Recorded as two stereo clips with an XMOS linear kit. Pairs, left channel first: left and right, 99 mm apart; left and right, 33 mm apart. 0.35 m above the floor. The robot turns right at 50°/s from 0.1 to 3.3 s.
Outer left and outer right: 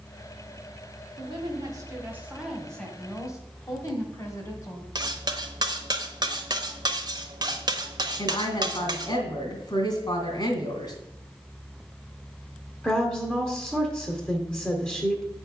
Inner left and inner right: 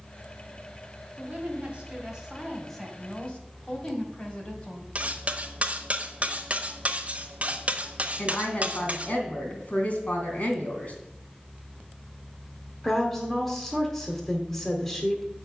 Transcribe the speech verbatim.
The women had stood as silent sentinels, holding the president on. And I then thought of Edward, for his father and yours. Crabs and all sorts of things, said the sheep.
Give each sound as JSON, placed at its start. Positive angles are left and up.
{"t": 1.2, "sound": "a woman speaking", "azimuth_deg": -70, "distance_m": 1.9}
{"t": 5.0, "sound": "cutlery clinking", "side_deg": -45, "distance_m": 0.8}
{"t": 8.2, "sound": "a woman speaking", "side_deg": 50, "distance_m": 2.5}
{"t": 12.8, "sound": "a woman speaking", "side_deg": 10, "distance_m": 1.1}